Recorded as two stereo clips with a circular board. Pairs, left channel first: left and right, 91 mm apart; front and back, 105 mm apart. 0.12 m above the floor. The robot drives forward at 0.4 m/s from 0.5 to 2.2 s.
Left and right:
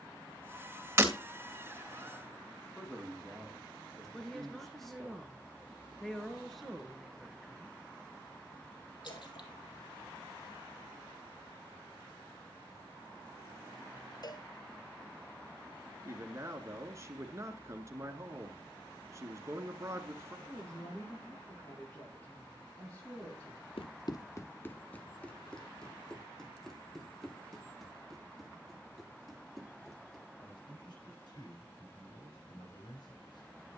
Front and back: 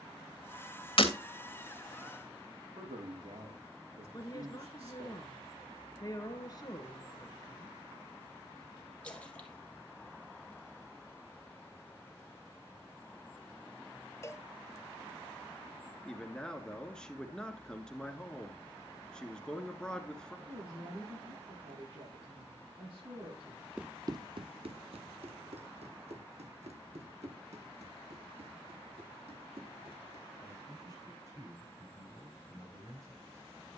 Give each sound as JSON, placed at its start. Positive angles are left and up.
{"t": 1.0, "sound": "breaking glass", "azimuth_deg": -30, "distance_m": 2.5}
{"t": 2.8, "sound": "a man speaking", "azimuth_deg": 175, "distance_m": 5.5}
{"t": 4.1, "sound": "a woman speaking", "azimuth_deg": 5, "distance_m": 2.0}
{"t": 9.0, "sound": "a splash", "azimuth_deg": 75, "distance_m": 3.5}
{"t": 14.2, "sound": "a cowbell", "azimuth_deg": 60, "distance_m": 0.7}
{"t": 16.1, "sound": "a man speaking", "azimuth_deg": -75, "distance_m": 1.9}
{"t": 20.5, "sound": "a woman speaking", "azimuth_deg": 145, "distance_m": 7.0}
{"t": 23.8, "sound": "running footsteps", "azimuth_deg": 100, "distance_m": 0.6}
{"t": 30.4, "sound": "a man speaking", "azimuth_deg": 120, "distance_m": 9.5}